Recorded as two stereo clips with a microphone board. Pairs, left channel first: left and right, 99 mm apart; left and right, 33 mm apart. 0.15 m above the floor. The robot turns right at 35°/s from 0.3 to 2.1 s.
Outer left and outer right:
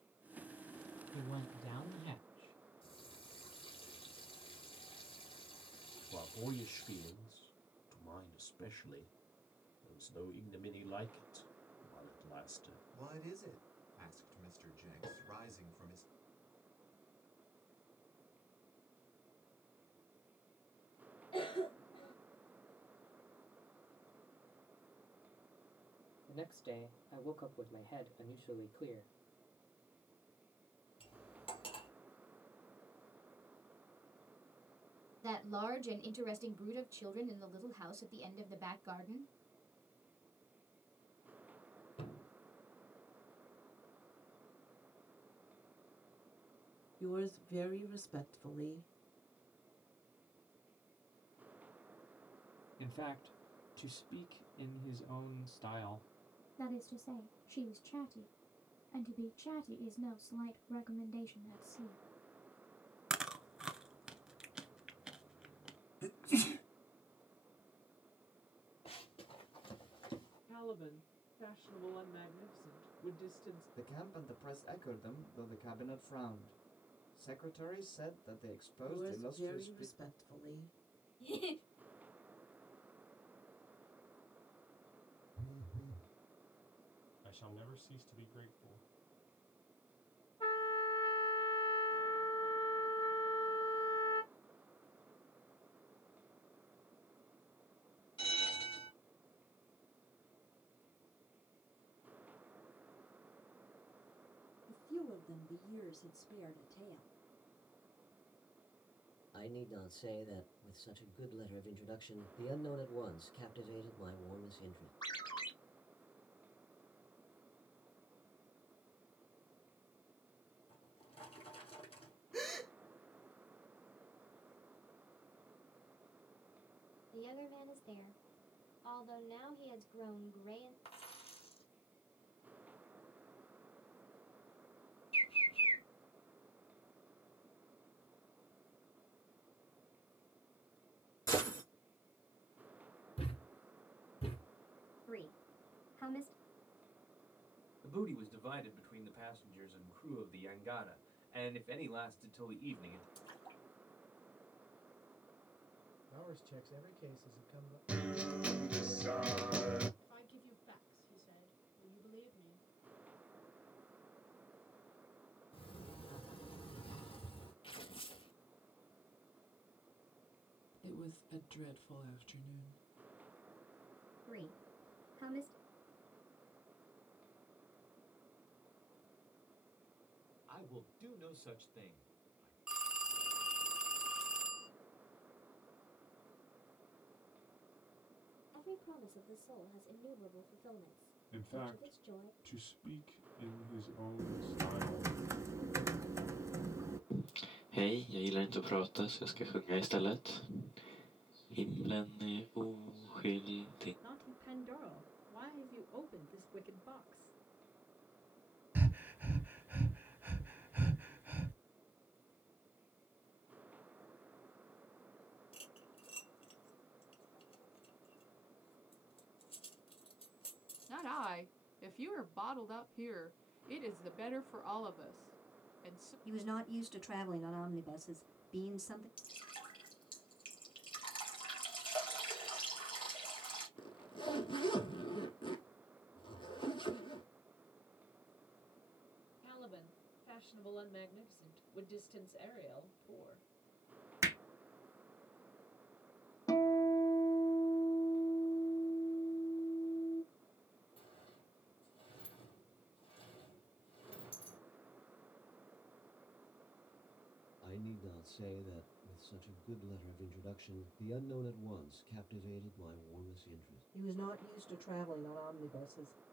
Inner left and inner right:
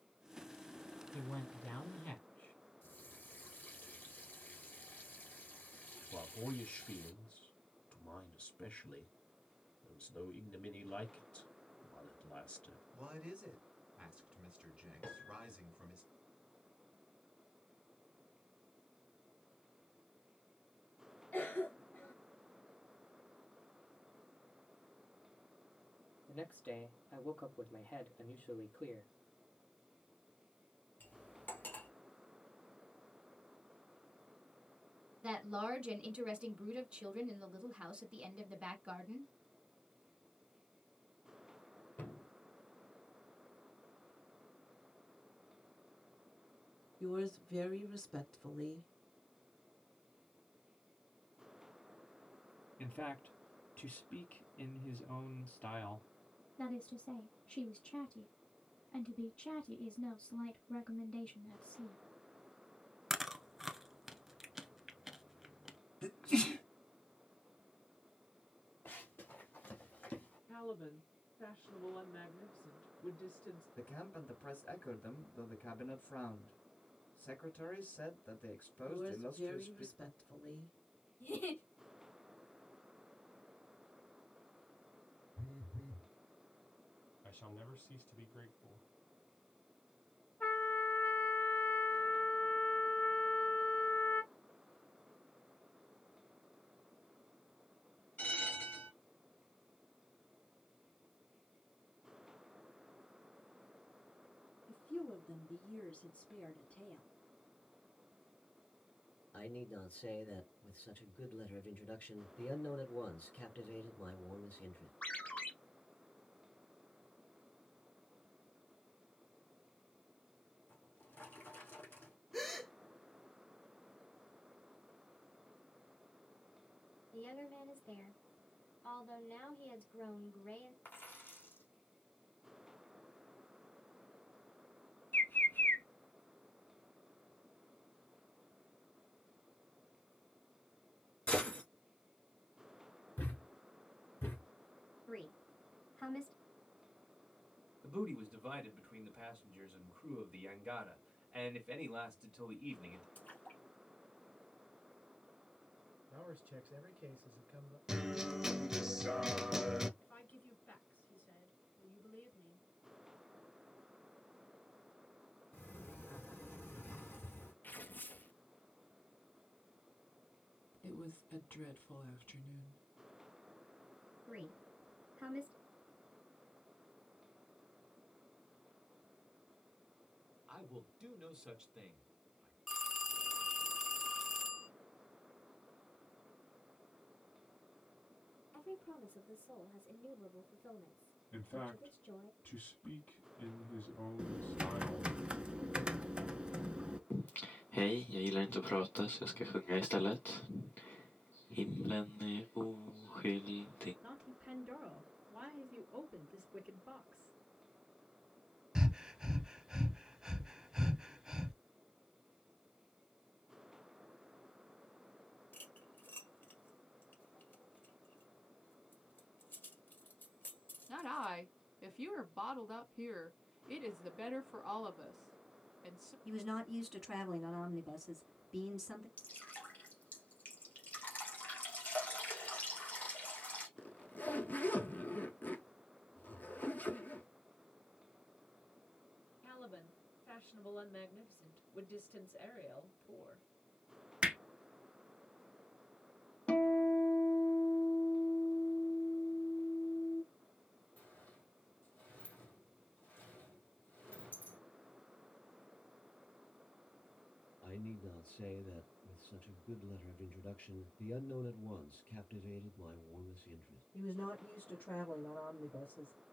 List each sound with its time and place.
1.1 s a man speaking: 75° left, 3.5 m; by 2.5 s 105° left, 3.5 m
2.8 s a running tap: 65° left (ahead or behind), 2 m
6.1 s a man speaking: 35° left (ahead or behind), 1.8 m
12.9 s a man speaking: 30° right (ahead or behind), 1.9 m
15.0 s a piano: 50° left (ahead or behind), 1.3 m
21.3 s a cough: 60° left (ahead or behind), 2 m
26.3 s a man speaking: 45° left (ahead or behind), 3.5 m
31.0 s cutlery clinking: 65° left (ahead or behind), 1.4 m
35.2 s a woman speaking: 30° right (ahead or behind), 1.3 m
42.0 s a thud: 65° left (ahead or behind), 1.9 m
47.0 s a woman speaking: 15° left (ahead or behind), 1.2 m
52.8 s a man speaking: 40° left (ahead or behind), 3 m
56.6 s a woman speaking: 25° left (ahead or behind), 1.1 m
63.1 s chewing: 5° right (ahead or behind), 0.8 m
66.0 s a sneeze: 25° left (ahead or behind), 1.1 m
68.8 s running footsteps: 75° left (ahead or behind), 1.6 m; by 70.4 s 45° left (ahead or behind), 2.5 m
70.5 s a woman speaking: 50° left (ahead or behind), 1.7 m
73.8 s a man speaking: 50° left (ahead or behind), 2.5 m
78.9 s a woman speaking: 35° left (ahead or behind), 1.9 m
81.2 s a giggle: 70° left (ahead or behind), 2.5 m
85.4 s a phone buzzing: 45° left (ahead or behind), 1.9 m
87.2 s a man speaking: 70° left (ahead or behind), 4 m
90.4 s a trumpet: 65° left (ahead or behind), 3.5 m
98.2 s a bell: 60° left (ahead or behind), 2.5 m
104.7 s a woman speaking: 35° left (ahead or behind), 2.0 m
109.3 s a man speaking: 50° left (ahead or behind), 2 m
115.0 s a ringtone: 45° left (ahead or behind), 1.8 m
120.7 s a drawer: 70° left (ahead or behind), 3 m
122.3 s a gasp: centre (ahead or behind), 0.6 m
127.1 s a woman speaking: 50° left (ahead or behind), 3.5 m
130.8 s a dropped coin: 75° left (ahead or behind), 1.8 m
135.1 s a bird: 70° left (ahead or behind), 0.6 m
141.3 s a gunshot: 35° left (ahead or behind), 2.5 m
143.2 s a thud: 75° left (ahead or behind), 2 m
145.1 s a woman speaking: 20° left (ahead or behind), 1.3 m
147.8 s a man speaking: 25° right (ahead or behind), 1.5 m
153.2 s a splash: 50° left (ahead or behind), 3.5 m
156.1 s a man speaking: 40° right (ahead or behind), 1.5 m
157.9 s a guitar: 10° right (ahead or behind), 0.6 m
160.0 s a woman speaking: 60° left (ahead or behind), 4 m
165.5 s a sliding door: 65° left (ahead or behind), 2 m
167.6 s tearing paper: 60° left (ahead or behind), 0.6 m
170.7 s a woman speaking: 60° left (ahead or behind), 3.5 m
174.3 s a woman speaking: 35° right (ahead or behind), 1.6 m
180.5 s a man speaking: 15° right (ahead or behind), 1.3 m
182.7 s a phone ringing: 5° right (ahead or behind), 0.6 m
188.5 s a woman speaking: 45° left (ahead or behind), 3.5 m
191.3 s a man speaking: 55° left (ahead or behind), 4 m
194.2 s typing on a keyboard: 30° right (ahead or behind), 0.6 m
197.1 s singing: 80° left, 2.5 m
204.0 s a woman speaking: 15° right (ahead or behind), 1.6 m
208.8 s breathing: 15° right (ahead or behind), 0.7 m
215.5 s cutlery clinking: 70° left (ahead or behind), 1.6 m
220.9 s a woman speaking: centre (ahead or behind), 1.0 m
226.2 s a woman speaking: 5° right (ahead or behind), 1.8 m
229.2 s dripping: 55° left (ahead or behind), 3.5 m
233.8 s a zipper: 55° left (ahead or behind), 0.8 m
239.4 s a woman speaking: 60° left (ahead or behind), 3.5 m
244.2 s hammering: 30° right (ahead or behind), 1.3 m
246.5 s a guitar: 35° left (ahead or behind), 0.6 m
251.0 s a sliding door: 65° left (ahead or behind), 3 m
257.6 s a man speaking: 40° left (ahead or behind), 3 m
263.9 s a woman speaking: 60° left (ahead or behind), 3 m